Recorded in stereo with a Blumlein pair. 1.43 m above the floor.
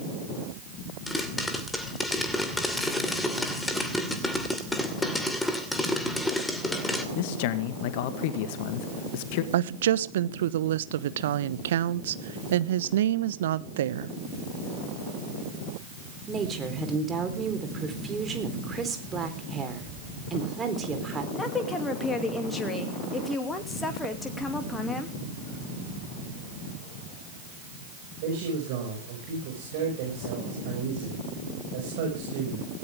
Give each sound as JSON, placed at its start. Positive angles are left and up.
{"t": 1.1, "sound": "a pop", "azimuth_deg": 5, "distance_m": 2.5}
{"t": 7.2, "sound": "a man speaking", "azimuth_deg": 50, "distance_m": 1.7}
{"t": 9.5, "sound": "a woman speaking", "azimuth_deg": -60, "distance_m": 1.0}
{"t": 16.3, "sound": "a woman speaking", "azimuth_deg": -20, "distance_m": 4.0}
{"t": 21.3, "sound": "a woman speaking", "azimuth_deg": 15, "distance_m": 2.5}
{"t": 28.2, "sound": "a man speaking", "azimuth_deg": -50, "distance_m": 6.0}